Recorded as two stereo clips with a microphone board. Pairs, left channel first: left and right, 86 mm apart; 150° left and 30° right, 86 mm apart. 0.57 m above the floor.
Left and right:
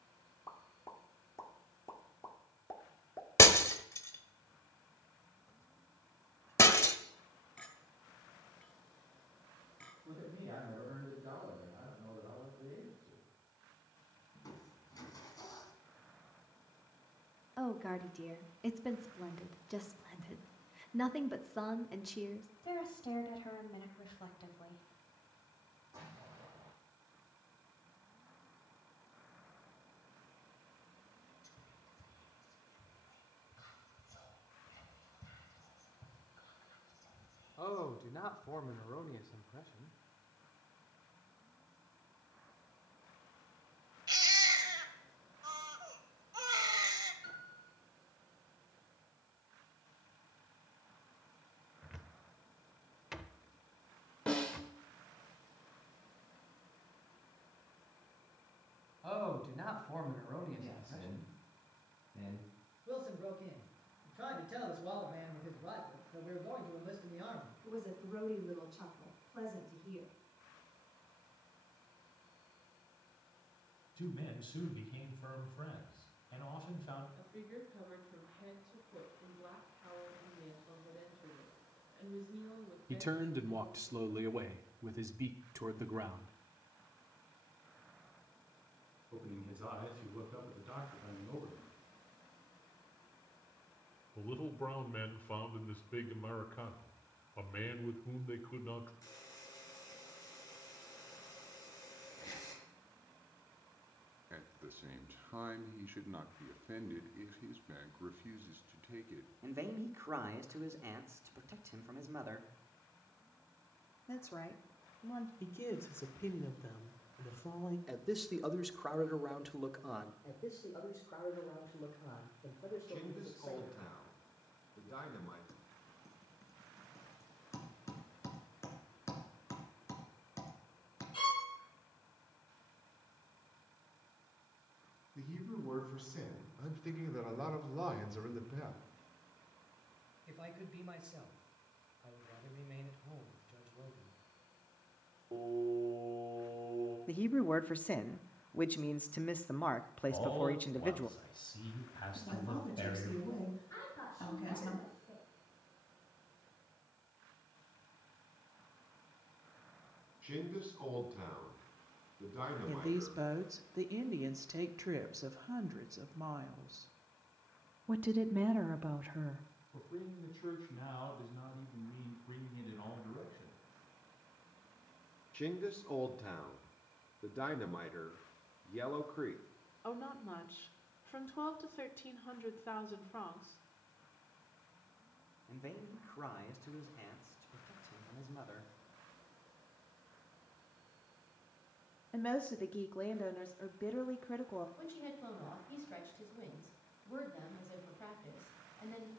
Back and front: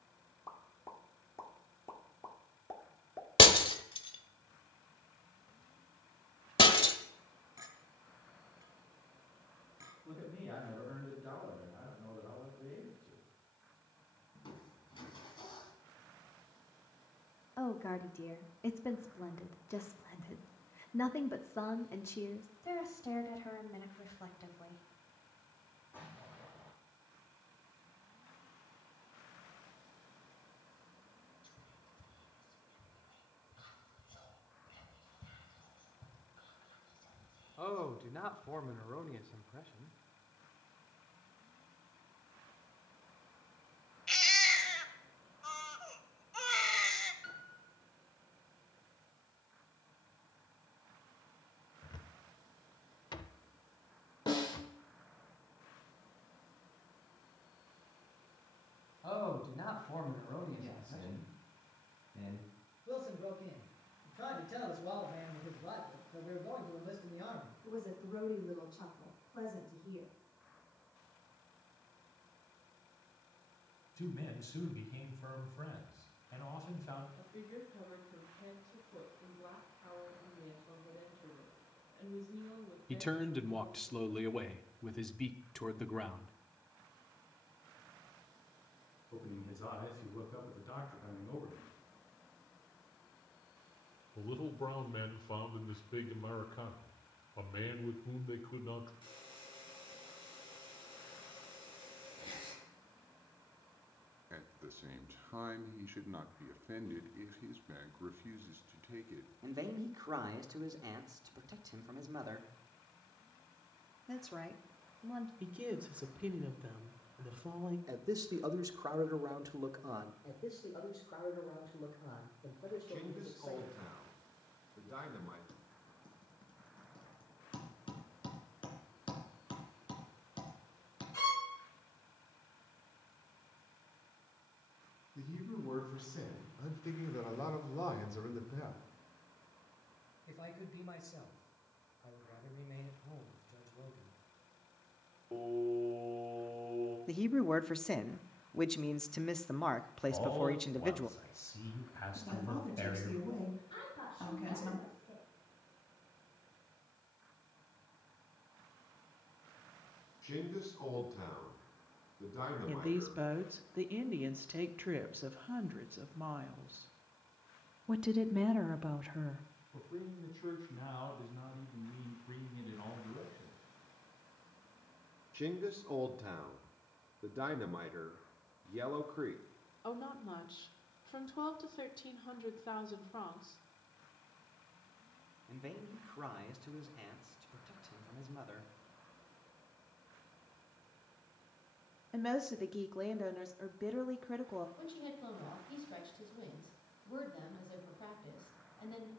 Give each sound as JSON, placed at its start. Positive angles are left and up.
{"t": 0.5, "sound": "a pop", "azimuth_deg": 115, "distance_m": 1.7}
{"t": 3.4, "sound": "breaking glass", "azimuth_deg": 145, "distance_m": 1.0}
{"t": 7.6, "sound": "a clink", "azimuth_deg": 15, "distance_m": 2.5}
{"t": 10.1, "sound": "a man speaking", "azimuth_deg": -135, "distance_m": 4.0}
{"t": 14.3, "sound": "crushing", "azimuth_deg": 130, "distance_m": 2.5}
{"t": 17.6, "sound": "a woman speaking", "azimuth_deg": 180, "distance_m": 0.9}
{"t": 22.6, "sound": "a woman speaking", "azimuth_deg": 100, "distance_m": 2.5}
{"t": 25.9, "sound": "an explosion", "azimuth_deg": -145, "distance_m": 7.0}
{"t": 31.4, "sound": "whispering", "azimuth_deg": 135, "distance_m": 4.0}
{"t": 37.6, "sound": "a man speaking", "azimuth_deg": 80, "distance_m": 1.0}
{"t": 44.1, "sound": "a baby crying", "azimuth_deg": -125, "distance_m": 1.2}
{"t": 47.2, "sound": "a piano", "azimuth_deg": -120, "distance_m": 4.5}
{"t": 51.8, "sound": "a cupboard door", "azimuth_deg": -175, "distance_m": 0.5}
{"t": 54.3, "sound": "a snare drum", "azimuth_deg": 165, "distance_m": 2.0}
{"t": 59.0, "sound": "a man speaking", "azimuth_deg": 180, "distance_m": 3.5}
{"t": 60.6, "sound": "a man speaking", "azimuth_deg": 155, "distance_m": 5.0}
{"t": 62.9, "sound": "a man speaking", "azimuth_deg": -170, "distance_m": 6.5}
{"t": 67.6, "sound": "a woman speaking", "azimuth_deg": 180, "distance_m": 7.5}
{"t": 74.0, "sound": "a man speaking", "azimuth_deg": 100, "distance_m": 4.0}
{"t": 77.2, "sound": "a woman speaking", "azimuth_deg": -170, "distance_m": 8.5}
{"t": 82.9, "sound": "a man speaking", "azimuth_deg": -125, "distance_m": 1.0}
{"t": 89.1, "sound": "a man speaking", "azimuth_deg": -165, "distance_m": 5.0}
{"t": 94.2, "sound": "a man speaking", "azimuth_deg": 155, "distance_m": 1.6}
{"t": 99.0, "sound": "a buzzer", "azimuth_deg": 135, "distance_m": 6.0}
{"t": 104.3, "sound": "a man speaking", "azimuth_deg": -55, "distance_m": 0.8}
{"t": 109.4, "sound": "a man speaking", "azimuth_deg": -45, "distance_m": 1.2}
{"t": 114.1, "sound": "a woman speaking", "azimuth_deg": 65, "distance_m": 0.9}
{"t": 115.4, "sound": "a woman speaking", "azimuth_deg": 40, "distance_m": 1.4}
{"t": 117.9, "sound": "a man speaking", "azimuth_deg": 0, "distance_m": 1.1}
{"t": 120.2, "sound": "a man speaking", "azimuth_deg": 135, "distance_m": 1.9}
{"t": 122.9, "sound": "a man speaking", "azimuth_deg": 80, "distance_m": 3.0}
{"t": 125.5, "sound": "typing on a keyboard", "azimuth_deg": 145, "distance_m": 2.5}
{"t": 131.1, "sound": "a violin", "azimuth_deg": 105, "distance_m": 4.5}
{"t": 135.2, "sound": "a man speaking", "azimuth_deg": 180, "distance_m": 4.5}
{"t": 136.6, "sound": "a man speaking", "azimuth_deg": -175, "distance_m": 2.0}
{"t": 140.3, "sound": "a man speaking", "azimuth_deg": -165, "distance_m": 2.5}
{"t": 145.3, "sound": "singing", "azimuth_deg": -110, "distance_m": 1.9}
{"t": 147.1, "sound": "a man speaking", "azimuth_deg": 80, "distance_m": 0.6}
{"t": 150.1, "sound": "a man speaking", "azimuth_deg": 95, "distance_m": 3.0}
{"t": 152.2, "sound": "a man speaking", "azimuth_deg": 95, "distance_m": 4.5}
{"t": 153.7, "sound": "a woman speaking", "azimuth_deg": 145, "distance_m": 8.0}
{"t": 160.2, "sound": "a man speaking", "azimuth_deg": -165, "distance_m": 4.0}
{"t": 162.7, "sound": "a woman speaking", "azimuth_deg": -80, "distance_m": 0.9}
{"t": 167.9, "sound": "a woman speaking", "azimuth_deg": -90, "distance_m": 0.6}
{"t": 169.7, "sound": "a man speaking", "azimuth_deg": 115, "distance_m": 4.5}
{"t": 175.3, "sound": "a man speaking", "azimuth_deg": 20, "distance_m": 0.8}
{"t": 179.8, "sound": "a woman speaking", "azimuth_deg": 150, "distance_m": 1.1}
{"t": 185.5, "sound": "a man speaking", "azimuth_deg": 50, "distance_m": 1.5}
{"t": 192.1, "sound": "a woman speaking", "azimuth_deg": 50, "distance_m": 0.7}
{"t": 194.8, "sound": "a woman speaking", "azimuth_deg": 150, "distance_m": 3.5}